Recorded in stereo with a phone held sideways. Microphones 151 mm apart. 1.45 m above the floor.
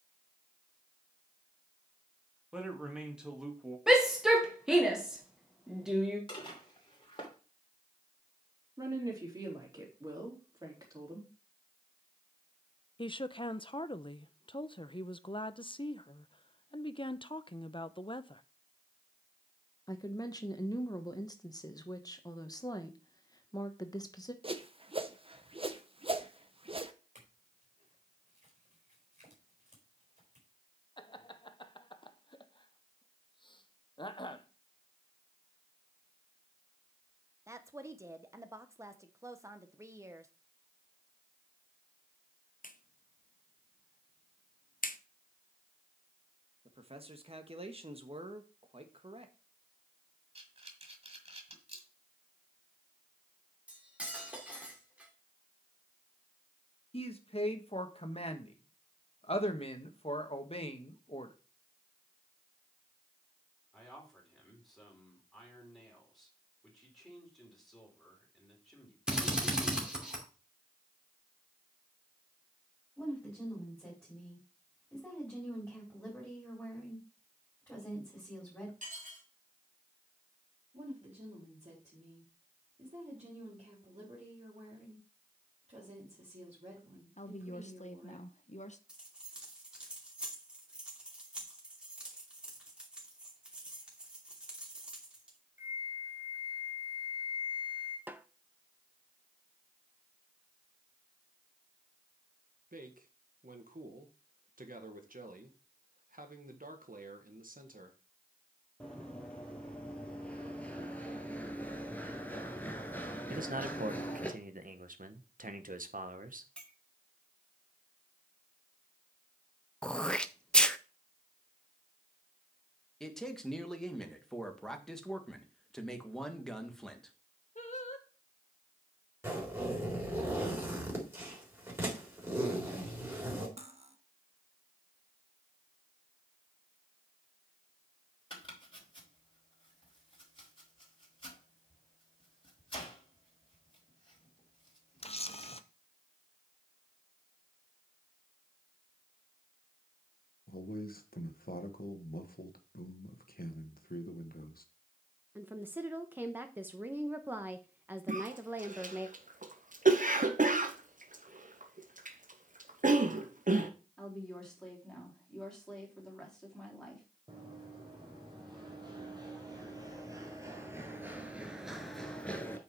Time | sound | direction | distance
2.5 | a man speaking | 5° right (ahead or behind) | 2.5 m
3.9 | a shout | 5° right (ahead or behind) | 1.7 m
6.3 | dishes clattering | 35° left (ahead or behind) | 2.5 m
8.8 | a woman speaking | 25° right (ahead or behind) | 3.5 m
13.0 | a woman speaking | 35° left (ahead or behind) | 0.5 m
19.9 | a woman speaking | 25° left (ahead or behind) | 1.2 m
24.4 | a whoosh | 40° right (ahead or behind) | 0.8 m
27.1 | a clink | 55° right (ahead or behind) | 4.5 m
31.0 | laughter | 30° left (ahead or behind) | 0.8 m
37.5 | a woman speaking | 20° right (ahead or behind) | 1.0 m
42.6 | a clap | 65° left (ahead or behind) | 0.7 m
46.6 | a man speaking | 40° right (ahead or behind) | 1.3 m
50.4 | breathing | 45° right (ahead or behind) | 1.7 m
53.7 | cutlery clinking | 10° right (ahead or behind) | 2.0 m
56.9 | a man speaking | 40° left (ahead or behind) | 1.2 m
63.7 | a man speaking | centre (ahead or behind) | 4 m
69.1 | a drill | 5° right (ahead or behind) | 2.5 m
73.0 | a woman speaking | 10° left (ahead or behind) | 4.5 m
78.8 | dishes clattering | 60° right (ahead or behind) | 2 m
80.7 | a woman speaking | 45° right (ahead or behind) | 3 m
87.2 | a woman speaking | 50° left (ahead or behind) | 0.6 m
88.9 | keys jangling | 5° right (ahead or behind) | 2.5 m
95.6 | a flute | 15° right (ahead or behind) | 3.5 m
98.1 | a snare drum | 10° right (ahead or behind) | 0.7 m
102.7 | a man speaking | 65° right (ahead or behind) | 1.6 m
108.8 | running footsteps | 5° left (ahead or behind) | 2.5 m
113.3 | a man speaking | 65° right (ahead or behind) | 1.0 m
116.6 | a clink | 5° left (ahead or behind) | 1.7 m
119.8 | throat clearing | 5° left (ahead or behind) | 0.5 m
123.0 | a man speaking | 5° left (ahead or behind) | 1.6 m
127.5 | singing | 50° left (ahead or behind) | 1.2 m
129.2 | a zipper | 15° right (ahead or behind) | 3.5 m
133.6 | cutlery clinking | 45° right (ahead or behind) | 1.0 m
138.3 | chopping | 35° left (ahead or behind) | 3 m
145.0 | a camera shutter | 40° left (ahead or behind) | 0.6 m
150.5 | a man speaking | 80° left | 1.3 m
155.3 | a woman speaking | 15° right (ahead or behind) | 0.8 m
158.1 | a cough | 60° right (ahead or behind) | 0.9 m
164.0 | a woman speaking | 5° left (ahead or behind) | 4 m
167.3 | running footsteps | 30° right (ahead or behind) | 4 m